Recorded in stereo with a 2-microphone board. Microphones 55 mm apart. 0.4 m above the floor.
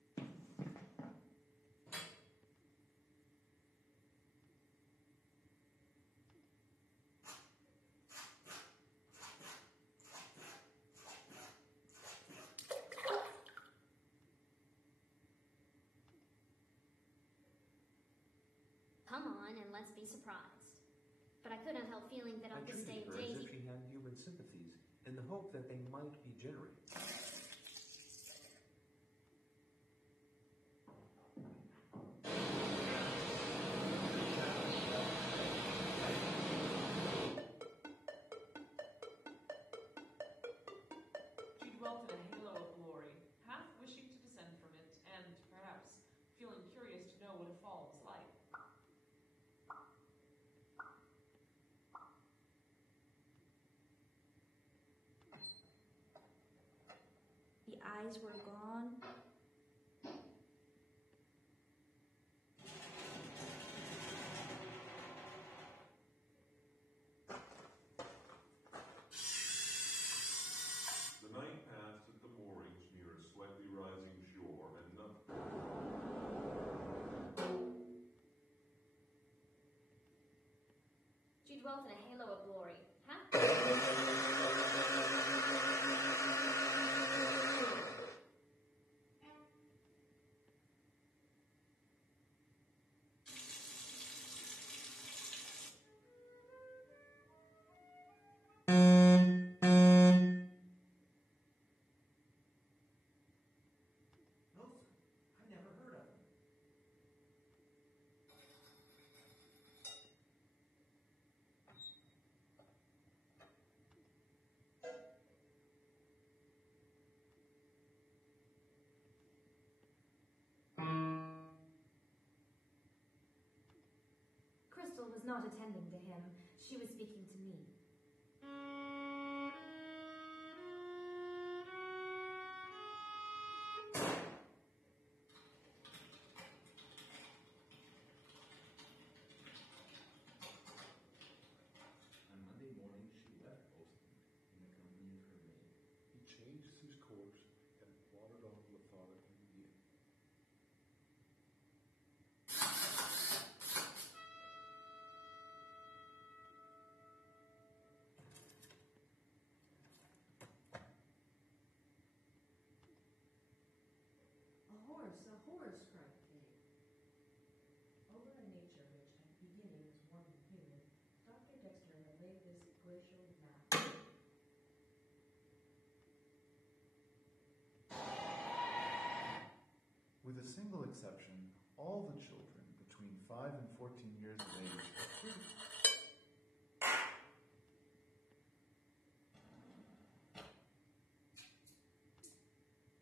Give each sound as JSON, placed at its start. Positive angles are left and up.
{"t": 0.2, "sound": "running footsteps", "side_deg": 70, "distance_m": 1.2}
{"t": 1.9, "sound": "dripping", "side_deg": 30, "distance_m": 5.0}
{"t": 7.2, "sound": "a zipper", "side_deg": 60, "distance_m": 3.0}
{"t": 12.6, "sound": "a splash", "side_deg": -25, "distance_m": 1.0}
{"t": 19.1, "sound": "a woman speaking", "side_deg": -20, "distance_m": 1.0}
{"t": 22.5, "sound": "a man speaking", "side_deg": 40, "distance_m": 1.1}
{"t": 26.9, "sound": "a crack", "side_deg": -55, "distance_m": 0.8}
{"t": 30.9, "sound": "footsteps", "side_deg": 35, "distance_m": 4.0}
{"t": 32.2, "sound": "a bird", "side_deg": 65, "distance_m": 4.5}
{"t": 37.4, "sound": "a ringtone", "side_deg": -55, "distance_m": 1.0}
{"t": 41.6, "sound": "a woman speaking", "side_deg": -25, "distance_m": 1.6}
{"t": 48.5, "sound": "a pop", "side_deg": 0, "distance_m": 1.3}
{"t": 55.3, "sound": "a squeak", "side_deg": -70, "distance_m": 0.6}
{"t": 57.7, "sound": "a woman speaking", "side_deg": -10, "distance_m": 0.9}
{"t": 59.0, "sound": "tapping", "side_deg": 75, "distance_m": 2.0}
{"t": 62.6, "sound": "dishes clattering", "side_deg": 50, "distance_m": 2.0}
{"t": 67.3, "sound": "footsteps", "side_deg": 50, "distance_m": 0.8}
{"t": 69.1, "sound": "a camera shutter", "side_deg": -15, "distance_m": 1.8}
{"t": 71.2, "sound": "a man speaking", "side_deg": 65, "distance_m": 3.0}
{"t": 75.3, "sound": "a door slam", "side_deg": 40, "distance_m": 4.0}
{"t": 77.4, "sound": "a snare drum", "side_deg": 50, "distance_m": 4.5}
{"t": 81.5, "sound": "a woman speaking", "side_deg": 25, "distance_m": 1.5}
{"t": 83.3, "sound": "a blender", "side_deg": 70, "distance_m": 0.6}
{"t": 89.2, "sound": "a violin", "side_deg": 10, "distance_m": 4.0}
{"t": 93.3, "sound": "a running tap", "side_deg": 15, "distance_m": 0.9}
{"t": 95.8, "sound": "a flute", "side_deg": 50, "distance_m": 1.9}
{"t": 98.7, "sound": "an alarm", "side_deg": 55, "distance_m": 1.0}
{"t": 104.5, "sound": "a man speaking", "side_deg": 50, "distance_m": 3.0}
{"t": 108.3, "sound": "cutlery clinking", "side_deg": 45, "distance_m": 2.5}
{"t": 111.7, "sound": "a squeak", "side_deg": 55, "distance_m": 0.8}
{"t": 114.8, "sound": "a cowbell", "side_deg": 40, "distance_m": 5.0}
{"t": 120.8, "sound": "a piano", "side_deg": 85, "distance_m": 2.0}
{"t": 124.7, "sound": "a woman speaking", "side_deg": 30, "distance_m": 1.0}
{"t": 128.4, "sound": "a violin", "side_deg": -10, "distance_m": 1.1}
{"t": 133.9, "sound": "a gunshot", "side_deg": 40, "distance_m": 0.9}
{"t": 135.3, "sound": "typing on a keyboard", "side_deg": 50, "distance_m": 3.5}
{"t": 142.3, "sound": "a man speaking", "side_deg": 0, "distance_m": 3.5}
{"t": 146.1, "sound": "a man speaking", "side_deg": -35, "distance_m": 1.2}
{"t": 152.5, "sound": "a drill", "side_deg": 40, "distance_m": 2.5}
{"t": 154.1, "sound": "a trumpet", "side_deg": -15, "distance_m": 1.3}
{"t": 158.2, "sound": "a drawer", "side_deg": 35, "distance_m": 0.5}
{"t": 164.7, "sound": "a woman speaking", "side_deg": 55, "distance_m": 3.5}
{"t": 168.1, "sound": "a woman speaking", "side_deg": 70, "distance_m": 4.0}
{"t": 173.7, "sound": "hammering", "side_deg": 70, "distance_m": 1.2}
{"t": 177.9, "sound": "a shout", "side_deg": 20, "distance_m": 1.5}
{"t": 180.2, "sound": "a man speaking", "side_deg": 50, "distance_m": 1.1}
{"t": 184.4, "sound": "cutlery clinking", "side_deg": 35, "distance_m": 0.5}
{"t": 186.8, "sound": "a clap", "side_deg": -50, "distance_m": 1.4}
{"t": 189.3, "sound": "a drawer", "side_deg": 5, "distance_m": 1.2}
{"t": 191.4, "sound": "a splash", "side_deg": 60, "distance_m": 2.0}